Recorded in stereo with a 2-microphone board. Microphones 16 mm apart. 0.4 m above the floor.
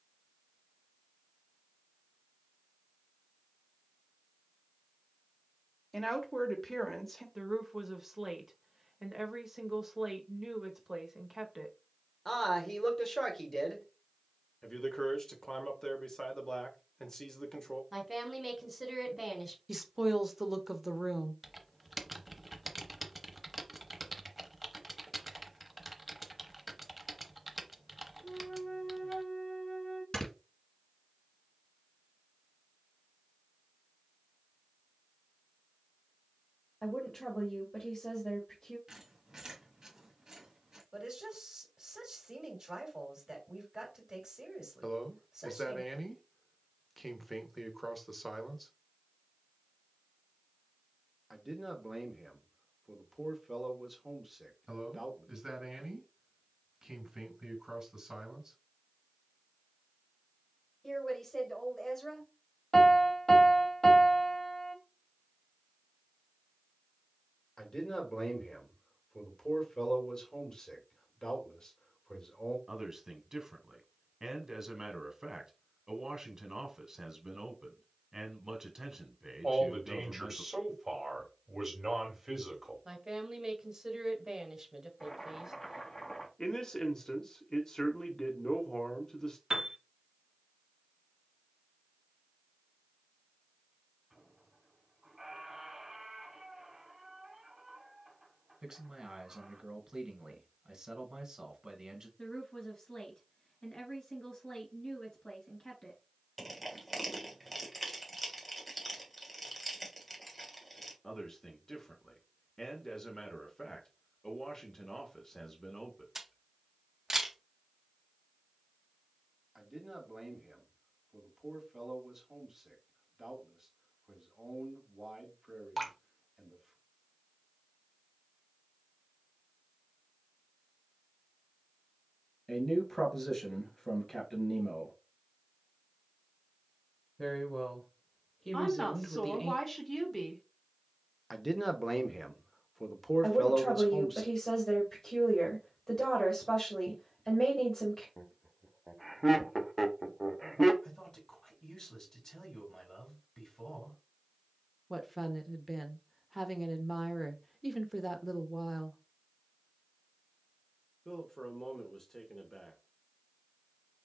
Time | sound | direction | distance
5.9 | a woman speaking | 10° left (ahead or behind) | 1.1 m
7.3 | a woman speaking | 30° right (ahead or behind) | 1.0 m
12.2 | a man speaking | 15° left (ahead or behind) | 1.4 m
14.6 | a man speaking | 35° left (ahead or behind) | 1.1 m
17.9 | a woman speaking | 10° right (ahead or behind) | 1.6 m
19.7 | a woman speaking | 25° right (ahead or behind) | 0.8 m
21.4 | typing on a keyboard | 5° right (ahead or behind) | 0.7 m
28.2 | a flute | 45° left (ahead or behind) | 1.7 m
30.1 | snoring | 60° left (ahead or behind) | 3.5 m
36.8 | a woman speaking | 30° left (ahead or behind) | 1.4 m
38.9 | a squeak | 45° right (ahead or behind) | 1.5 m
40.9 | a woman speaking | 45° right (ahead or behind) | 2.5 m
44.8 | a man speaking | 5° right (ahead or behind) | 0.9 m
51.3 | a man speaking | 10° right (ahead or behind) | 0.9 m
54.7 | a man speaking | 55° right (ahead or behind) | 2.5 m
60.8 | a woman speaking | 15° left (ahead or behind) | 1.8 m
62.7 | a piano | 35° left (ahead or behind) | 1.9 m
67.6 | a man speaking | 40° left (ahead or behind) | 1.9 m
72.7 | a man speaking | 45° right (ahead or behind) | 1.2 m
79.4 | a man speaking | 25° right (ahead or behind) | 2.5 m
82.8 | a woman speaking | 50° right (ahead or behind) | 1.3 m
85.0 | boiling | 45° left (ahead or behind) | 1.7 m
86.4 | a man speaking | 40° left (ahead or behind) | 1.0 m
89.5 | a piano | 60° right (ahead or behind) | 1.3 m
94.1 | a squeak | 35° right (ahead or behind) | 2.5 m
98.6 | a man speaking | 60° right (ahead or behind) | 1.9 m
102.2 | a woman speaking | 60° left (ahead or behind) | 3 m
106.4 | crushing | centre (ahead or behind) | 1.7 m
111.0 | a man speaking | 30° left (ahead or behind) | 1.1 m
116.2 | a camera shutter | 35° right (ahead or behind) | 1.4 m
119.5 | a man speaking | 35° right (ahead or behind) | 1.9 m
125.8 | dripping | 5° left (ahead or behind) | 1.3 m
132.5 | a man speaking | 20° left (ahead or behind) | 2.5 m
137.2 | a woman speaking | 15° left (ahead or behind) | 1.3 m
138.5 | a woman speaking | 10° left (ahead or behind) | 1.4 m
141.3 | a man speaking | centre (ahead or behind) | 0.8 m
143.2 | a woman speaking | 25° left (ahead or behind) | 2 m
148.2 | laughter | 5° right (ahead or behind) | 0.9 m
150.8 | a man speaking | 50° left (ahead or behind) | 3.5 m
154.9 | a woman speaking | 5° right (ahead or behind) | 0.8 m
161.1 | a man speaking | 25° left (ahead or behind) | 1.0 m